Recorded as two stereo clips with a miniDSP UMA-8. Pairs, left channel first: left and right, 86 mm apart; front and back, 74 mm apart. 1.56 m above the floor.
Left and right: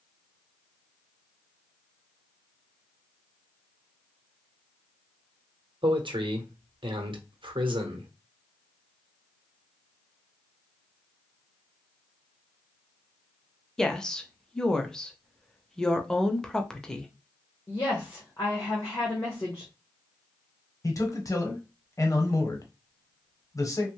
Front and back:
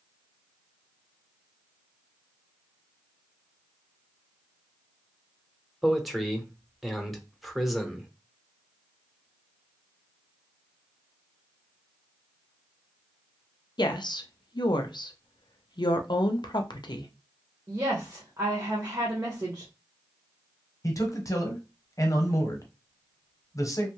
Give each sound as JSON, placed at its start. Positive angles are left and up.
{"t": 5.8, "sound": "a man speaking", "azimuth_deg": -90, "distance_m": 0.8}
{"t": 13.8, "sound": "a woman speaking", "azimuth_deg": 10, "distance_m": 0.5}
{"t": 17.7, "sound": "a woman speaking", "azimuth_deg": 140, "distance_m": 1.2}
{"t": 20.8, "sound": "a man speaking", "azimuth_deg": 40, "distance_m": 0.9}